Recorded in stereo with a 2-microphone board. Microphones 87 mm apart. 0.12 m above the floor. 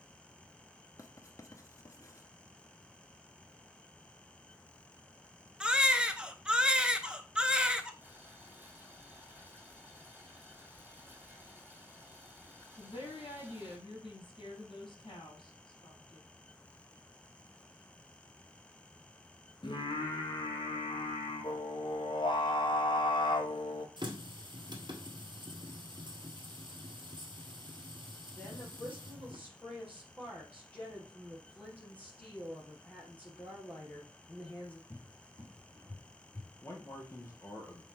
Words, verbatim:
The very idea of your being scared of those cows stopped it. Then a brisk little spray of sparks jetted from the flint and steel of a patent cigar lighter in the hands of... White Martians are a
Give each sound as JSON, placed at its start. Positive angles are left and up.
{"t": 1.0, "sound": "writing", "side_deg": 35, "distance_m": 1.1}
{"t": 5.6, "sound": "a baby crying", "side_deg": -10, "distance_m": 0.7}
{"t": 8.0, "sound": "boiling", "side_deg": -20, "distance_m": 3.0}
{"t": 12.8, "sound": "a woman speaking", "side_deg": 65, "distance_m": 3.5}
{"t": 19.6, "sound": "singing", "side_deg": 65, "distance_m": 1.3}
{"t": 24.0, "sound": "a running tap", "side_deg": -60, "distance_m": 1.7}
{"t": 28.4, "sound": "a woman speaking", "side_deg": 20, "distance_m": 3.5}
{"t": 34.9, "sound": "a cupboard door", "side_deg": 70, "distance_m": 4.5}
{"t": 36.6, "sound": "a man speaking", "side_deg": 30, "distance_m": 2.0}